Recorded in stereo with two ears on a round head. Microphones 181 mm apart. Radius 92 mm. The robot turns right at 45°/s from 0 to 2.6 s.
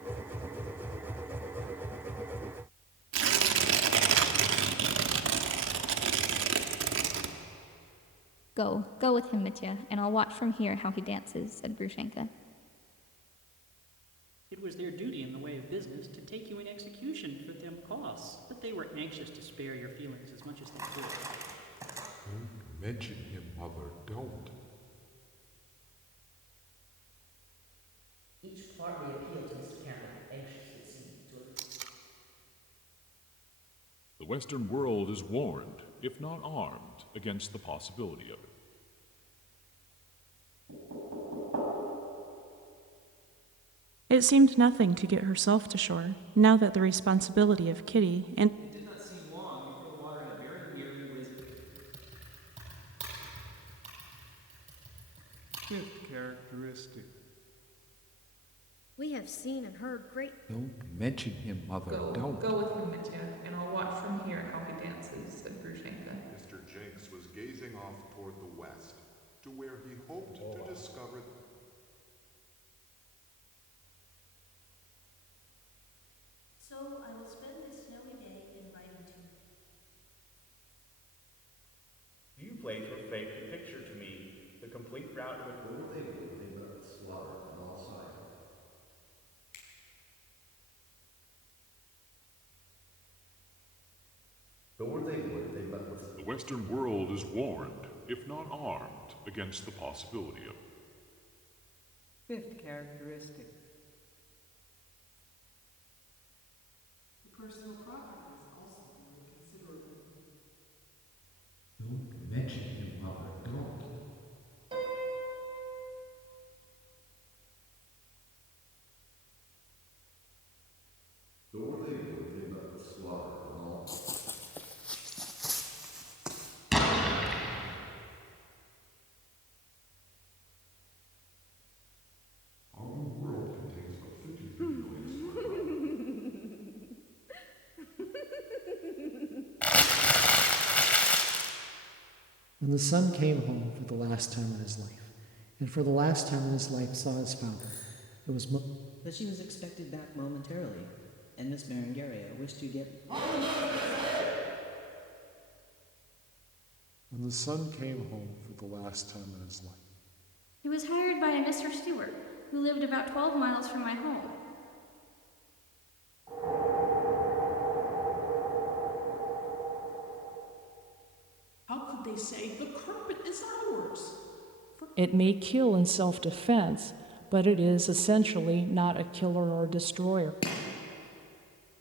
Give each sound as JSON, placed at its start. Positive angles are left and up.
{"t": 3.1, "sound": "tearing paper", "side_deg": -60, "distance_m": 1.3}
{"t": 8.6, "sound": "a woman speaking", "side_deg": 30, "distance_m": 0.5}
{"t": 14.5, "sound": "a man speaking", "side_deg": -60, "distance_m": 2.0}
{"t": 20.4, "sound": "a drawer", "side_deg": -15, "distance_m": 2.0}
{"t": 22.2, "sound": "a man speaking", "side_deg": -5, "distance_m": 2.5}
{"t": 28.4, "sound": "a man speaking", "side_deg": -55, "distance_m": 3.0}
{"t": 31.6, "sound": "tape being pulled", "side_deg": -60, "distance_m": 1.2}
{"t": 34.2, "sound": "a man speaking", "side_deg": 25, "distance_m": 0.6}
{"t": 40.7, "sound": "knocking", "side_deg": -70, "distance_m": 5.5}
{"t": 44.1, "sound": "a woman speaking", "side_deg": -55, "distance_m": 0.6}
{"t": 48.6, "sound": "a man speaking", "side_deg": -15, "distance_m": 7.5}
{"t": 51.4, "sound": "typing on a keyboard", "side_deg": -35, "distance_m": 9.5}
{"t": 55.7, "sound": "a man speaking", "side_deg": -60, "distance_m": 1.3}
{"t": 59.0, "sound": "a woman speaking", "side_deg": 50, "distance_m": 0.9}
{"t": 60.5, "sound": "a man speaking", "side_deg": 0, "distance_m": 1.1}
{"t": 61.9, "sound": "a woman speaking", "side_deg": -55, "distance_m": 3.5}
{"t": 66.3, "sound": "a man speaking", "side_deg": -5, "distance_m": 2.5}
{"t": 70.3, "sound": "a man speaking", "side_deg": 30, "distance_m": 3.5}
{"t": 76.6, "sound": "a woman speaking", "side_deg": 80, "distance_m": 5.0}
{"t": 82.4, "sound": "a man speaking", "side_deg": 10, "distance_m": 4.0}
{"t": 85.6, "sound": "a man speaking", "side_deg": -40, "distance_m": 9.0}
{"t": 89.5, "sound": "a finger snap", "side_deg": 50, "distance_m": 5.5}
{"t": 94.8, "sound": "a man speaking", "side_deg": -10, "distance_m": 4.0}
{"t": 96.2, "sound": "a man speaking", "side_deg": -5, "distance_m": 1.4}
{"t": 102.3, "sound": "a man speaking", "side_deg": 10, "distance_m": 1.7}
{"t": 107.2, "sound": "a woman speaking", "side_deg": 75, "distance_m": 9.0}
{"t": 111.8, "sound": "a man speaking", "side_deg": 65, "distance_m": 6.5}
{"t": 114.7, "sound": "a piano", "side_deg": -25, "distance_m": 6.0}
{"t": 121.5, "sound": "a man speaking", "side_deg": -30, "distance_m": 7.5}
{"t": 123.9, "sound": "running footsteps", "side_deg": 15, "distance_m": 1.2}
{"t": 126.7, "sound": "an explosion", "side_deg": 0, "distance_m": 3.5}
{"t": 132.7, "sound": "a man speaking", "side_deg": -5, "distance_m": 9.0}
{"t": 134.6, "sound": "laughter", "side_deg": 10, "distance_m": 1.1}
{"t": 139.6, "sound": "crumpling", "side_deg": 5, "distance_m": 1.7}
{"t": 142.6, "sound": "a man speaking", "side_deg": -45, "distance_m": 1.0}
{"t": 147.6, "sound": "a bicycle bell", "side_deg": 15, "distance_m": 9.0}
{"t": 149.0, "sound": "a man speaking", "side_deg": 30, "distance_m": 1.2}
{"t": 153.1, "sound": "a shout", "side_deg": -25, "distance_m": 6.0}
{"t": 157.1, "sound": "a man speaking", "side_deg": -15, "distance_m": 1.1}
{"t": 160.6, "sound": "a woman speaking", "side_deg": 60, "distance_m": 2.0}
{"t": 166.3, "sound": "a whoosh", "side_deg": -20, "distance_m": 6.5}
{"t": 171.7, "sound": "a woman speaking", "side_deg": 40, "distance_m": 2.0}
{"t": 175.0, "sound": "a woman speaking", "side_deg": -25, "distance_m": 0.6}
{"t": 180.4, "sound": "chopping", "side_deg": 25, "distance_m": 4.0}